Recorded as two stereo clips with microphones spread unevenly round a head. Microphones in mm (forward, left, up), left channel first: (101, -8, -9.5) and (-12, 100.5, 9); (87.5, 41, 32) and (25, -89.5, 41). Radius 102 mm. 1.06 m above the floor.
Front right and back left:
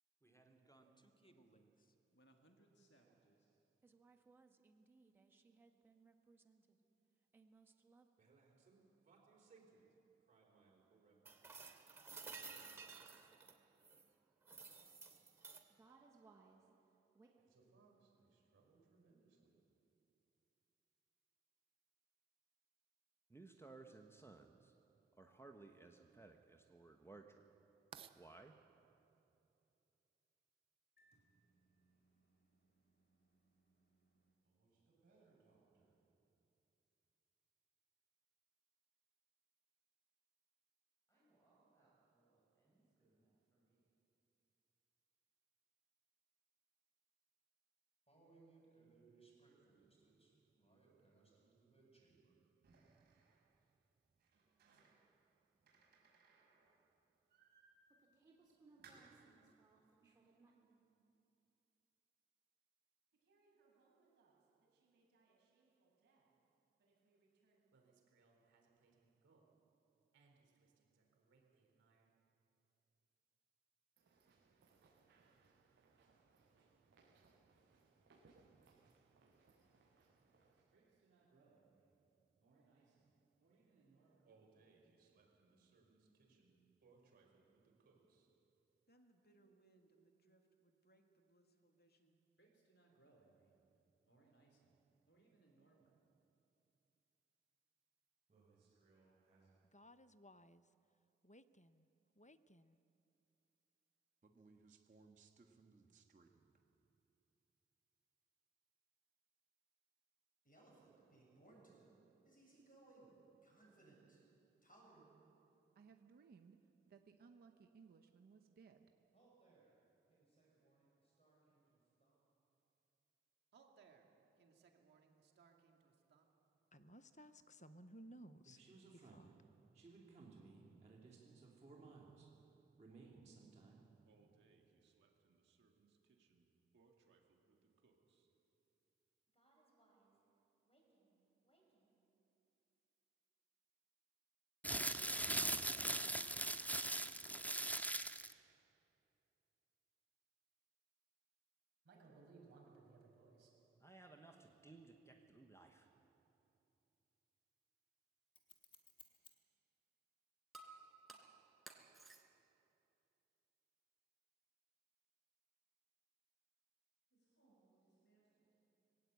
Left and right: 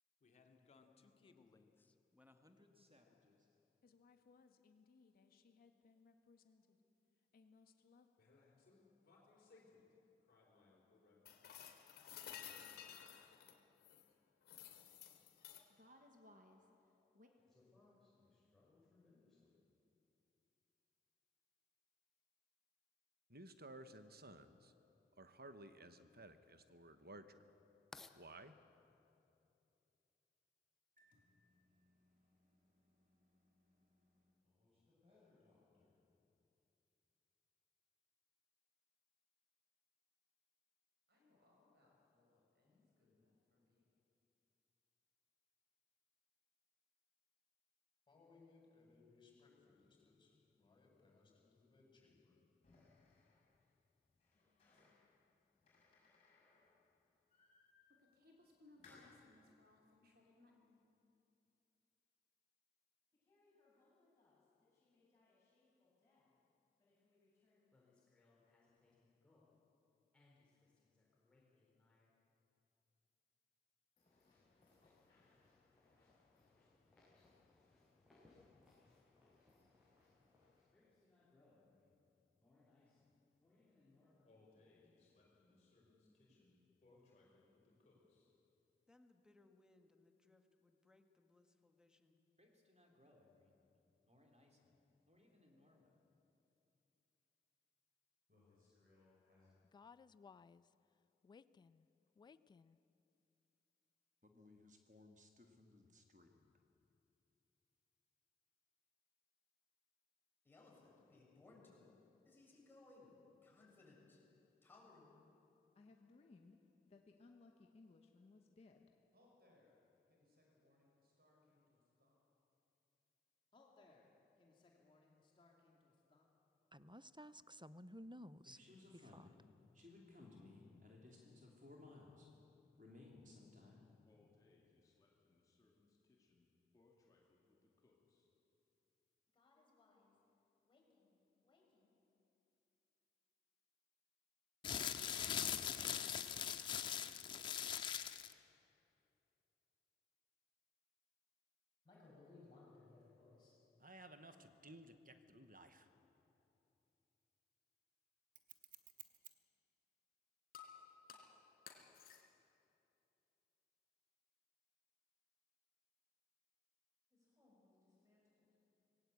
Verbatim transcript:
We hadn't gone two cable lengths when a hundred savages... His wife was, indeed, as she had been represented, a most lovely... Relaxen, vater Satan, cried my uncle reverently. God is wise. Wait. It's a loves, probably tremendously. New stars and suns are hardly as emphatic as the word larger. Why? What's the matter, Doctor? I know all about little things good enough for me. Following it at a respectful distance, Ryan passed into the bedchamber. With a tablespoon of rice in his mouth and shredded mutton. To carry her home with us, that she may die a shameful death, but if we return... Well, this girl has a place of gold, and his twistings are greatly admired. Spirits do not grow in or in Iceland, or even in Norway. All day he slept in the servants' kitchen, or trifled with the cooks. Then the bitter wind and the drift would break the blissful vision. Grapes do not grow in Greenland, or in Iceland, or even in Norway. Well, this girl has... God is wise. Waken, waken. Suddenly his form stiffened and straightened. The elephant, being born to him, is easygoing, confident, tolerant. I have dreamed that the unlucky Englishman was dead. Halt there, came the second morning. The star came to a stop. Halt there, came the second morning. The star came to a stop. I must ask someone who knows, if she was a he friend, thought. She would come to me at a distance of four miles, remain some time. All day he slept in the servants' kitchen, or trifled with the cooks. God is wise. Waken, waken. Michael, what do you want with the other books? I have enough to do to get through life. His home was deserted.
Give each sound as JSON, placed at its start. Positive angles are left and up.
{"t": 0.2, "sound": "a man speaking", "azimuth_deg": 30, "distance_m": 2.5}
{"t": 3.8, "sound": "a woman speaking", "azimuth_deg": 60, "distance_m": 1.7}
{"t": 8.2, "sound": "a man speaking", "azimuth_deg": 100, "distance_m": 4.5}
{"t": 11.2, "sound": "dishes clattering", "azimuth_deg": 65, "distance_m": 2.5}
{"t": 15.7, "sound": "a woman speaking", "azimuth_deg": -145, "distance_m": 1.5}
{"t": 17.4, "sound": "a man speaking", "azimuth_deg": 155, "distance_m": 5.0}
{"t": 23.3, "sound": "a man speaking", "azimuth_deg": -120, "distance_m": 0.9}
{"t": 27.9, "sound": "writing", "azimuth_deg": 140, "distance_m": 0.7}
{"t": 31.0, "sound": "a microwave", "azimuth_deg": -90, "distance_m": 2.5}
{"t": 34.4, "sound": "a man speaking", "azimuth_deg": 180, "distance_m": 8.0}
{"t": 41.1, "sound": "a woman speaking", "azimuth_deg": -120, "distance_m": 6.5}
{"t": 48.1, "sound": "a man speaking", "azimuth_deg": 5, "distance_m": 8.5}
{"t": 52.6, "sound": "a door slam", "azimuth_deg": 125, "distance_m": 6.5}
{"t": 57.9, "sound": "a woman speaking", "azimuth_deg": -150, "distance_m": 3.0}
{"t": 63.1, "sound": "a woman speaking", "azimuth_deg": 140, "distance_m": 8.0}
{"t": 67.7, "sound": "a man speaking", "azimuth_deg": 150, "distance_m": 4.0}
{"t": 74.0, "sound": "footsteps", "azimuth_deg": 130, "distance_m": 7.0}
{"t": 80.7, "sound": "a man speaking", "azimuth_deg": 145, "distance_m": 3.5}
{"t": 84.2, "sound": "a man speaking", "azimuth_deg": 120, "distance_m": 5.0}
{"t": 88.9, "sound": "a woman speaking", "azimuth_deg": -30, "distance_m": 1.6}
{"t": 92.4, "sound": "a man speaking", "azimuth_deg": -75, "distance_m": 3.5}
{"t": 98.3, "sound": "a man speaking", "azimuth_deg": -160, "distance_m": 5.0}
{"t": 99.6, "sound": "a woman speaking", "azimuth_deg": 0, "distance_m": 0.6}
{"t": 104.2, "sound": "a man speaking", "azimuth_deg": -165, "distance_m": 1.4}
{"t": 110.5, "sound": "a man speaking", "azimuth_deg": -10, "distance_m": 7.0}
{"t": 115.8, "sound": "a woman speaking", "azimuth_deg": 115, "distance_m": 1.0}
{"t": 119.1, "sound": "a man speaking", "azimuth_deg": -110, "distance_m": 4.5}
{"t": 123.5, "sound": "a man speaking", "azimuth_deg": 130, "distance_m": 2.5}
{"t": 126.7, "sound": "a woman speaking", "azimuth_deg": -60, "distance_m": 0.6}
{"t": 128.4, "sound": "a man speaking", "azimuth_deg": -160, "distance_m": 3.0}
{"t": 134.1, "sound": "a man speaking", "azimuth_deg": 135, "distance_m": 2.5}
{"t": 139.3, "sound": "a woman speaking", "azimuth_deg": 10, "distance_m": 5.5}
{"t": 144.6, "sound": "crumpling", "azimuth_deg": 40, "distance_m": 0.6}
{"t": 151.8, "sound": "a man speaking", "azimuth_deg": 135, "distance_m": 6.0}
{"t": 153.8, "sound": "a man speaking", "azimuth_deg": -115, "distance_m": 1.1}
{"t": 158.3, "sound": "scissors", "azimuth_deg": -110, "distance_m": 0.8}
{"t": 160.5, "sound": "breaking glass", "azimuth_deg": 50, "distance_m": 2.5}
{"t": 167.1, "sound": "a woman speaking", "azimuth_deg": -50, "distance_m": 5.5}